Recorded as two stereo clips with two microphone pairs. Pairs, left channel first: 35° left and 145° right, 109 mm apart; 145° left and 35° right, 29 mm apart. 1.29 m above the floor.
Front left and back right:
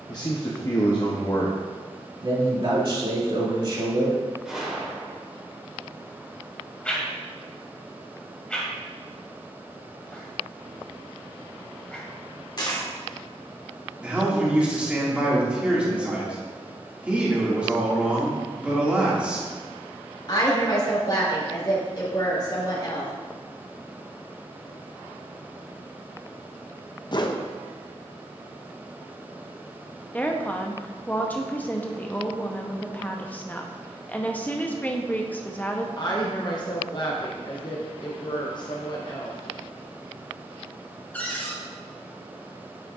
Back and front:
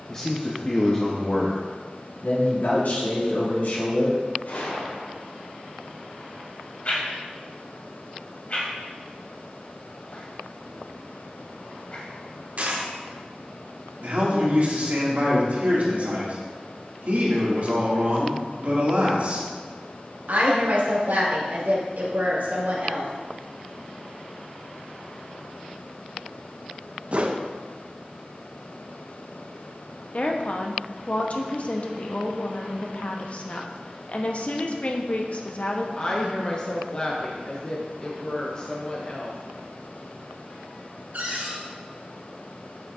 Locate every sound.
0.1 s a man speaking: 85° left, 0.8 m
2.2 s a man speaking: 170° left, 2.5 m
4.5 s a gunshot: 130° left, 2.5 m
6.8 s a whoosh: 115° left, 1.7 m
12.6 s a dropped coin: 10° right, 1.4 m
14.0 s a man speaking: 65° right, 2.5 m
20.3 s a woman speaking: 20° right, 1.9 m
27.1 s a whoosh: 5° right, 0.5 m
30.1 s a woman speaking: 110° left, 0.8 m
36.0 s a woman speaking: 85° left, 0.8 m
41.1 s a cupboard door: 40° right, 2.5 m